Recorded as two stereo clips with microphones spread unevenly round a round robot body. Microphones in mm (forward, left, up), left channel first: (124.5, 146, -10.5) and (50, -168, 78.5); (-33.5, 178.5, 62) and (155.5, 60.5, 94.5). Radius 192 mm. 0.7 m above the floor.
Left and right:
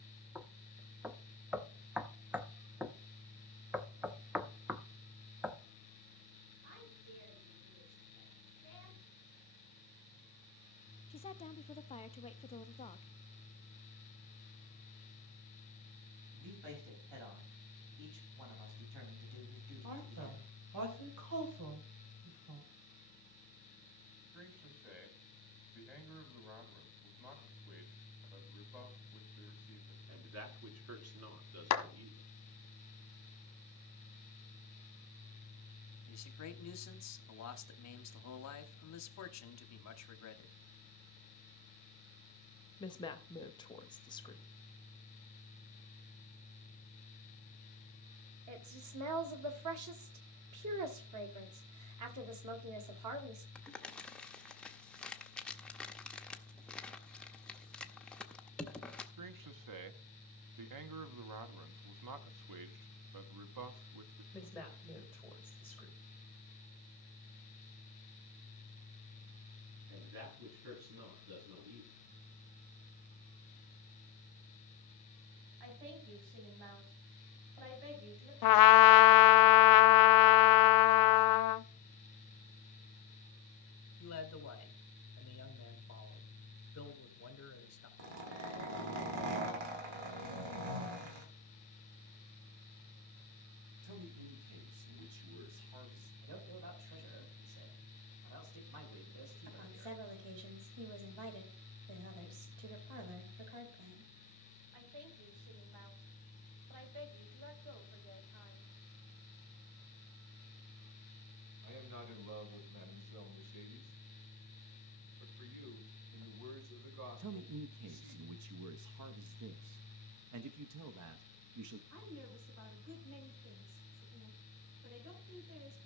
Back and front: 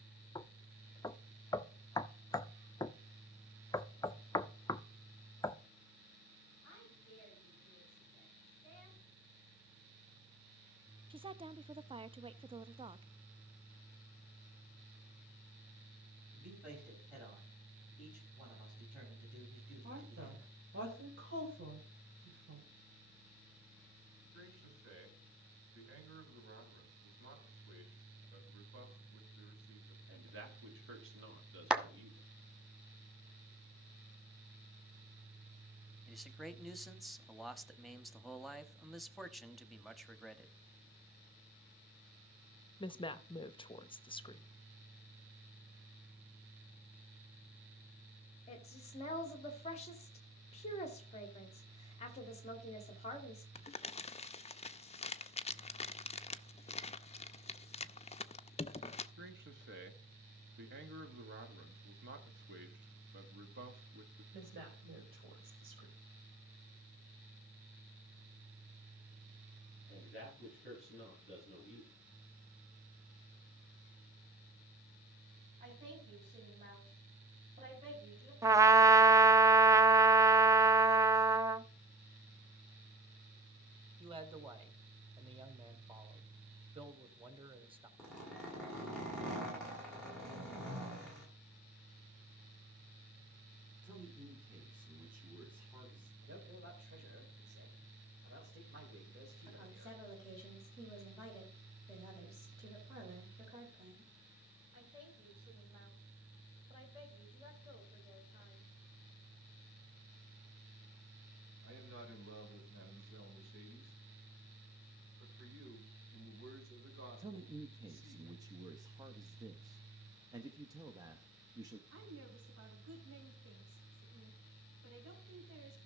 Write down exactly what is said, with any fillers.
She sat down before the fire to wait for the little dog. We faced it head on, each one of us determined to do his duty I to the thought other. Arthur Coulthorne would help. Strange to say, the anger of the Rathras was not assuaged by the rebuff which they received at home. And that which hurts not does no evil. It is a great nuisance, a loss that maims the whole life, a misfortune to be much regretted. Miss Mapp moved towards the screen. It smells of the freshest, purest fragrance after the smokiness of Harley's. Strange to say, the anger of the Radwins was not assuaged by the rebuff which the... Miss Mapp moved towards the screen. And that which hurts not does no evil. I thank you, Singing Mouse, but I beg you to... He led the way, and the young man followed, filled with wonder and astonishment. Tell me any case in which you were as hard as... I don't know about treasure, he said, but I'll stake my wages to murder. On several occasions, he was invited, with others, to her parlor for card playing. I thank you, Singing Mouse, but I beg you to let go for yet a time. I am not in love with Mademoiselle Mercedes, but for you, in the words of the gospel... Tell me any case in which you were as hard as this, and if you tell that, we shall... I'm nervous about a good many things, certainly, but I don't think there is...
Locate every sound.
0.3 s knocking: 140° left, 0.5 m
6.6 s a woman speaking: 135° right, 7 m
11.1 s a woman speaking: 40° left, 0.6 m
16.3 s a man speaking: 115° right, 5.5 m
19.8 s a woman speaking: 85° right, 3.5 m
24.3 s a man speaking: 15° right, 4 m
30.1 s a man speaking: 55° right, 2 m
31.7 s a clap: 60° left, 1.4 m
36.1 s a man speaking: 60° left, 1.2 m
42.8 s a woman speaking: 115° left, 0.8 m
48.5 s a woman speaking: 150° right, 1.5 m
53.5 s crumpling: 135° left, 0.6 m
59.2 s a man speaking: 75° right, 1.1 m
64.3 s a woman speaking: 10° right, 3.5 m
69.9 s a man speaking: 155° right, 6.5 m
75.6 s a woman speaking: 100° right, 6.5 m
78.4 s a trumpet: 50° left, 0.5 m
84.0 s a man speaking: 40° left, 2 m
88.0 s a zipper: 125° right, 1.9 m
93.8 s a man speaking: 120° right, 2.5 m
96.2 s a man speaking: 85° right, 3.5 m
99.5 s a woman speaking: 110° right, 3 m
104.7 s a woman speaking: 105° right, 2.5 m
111.6 s a man speaking: 75° right, 3.5 m
117.2 s a man speaking: 110° right, 0.7 m
121.9 s a woman speaking: 55° right, 3.5 m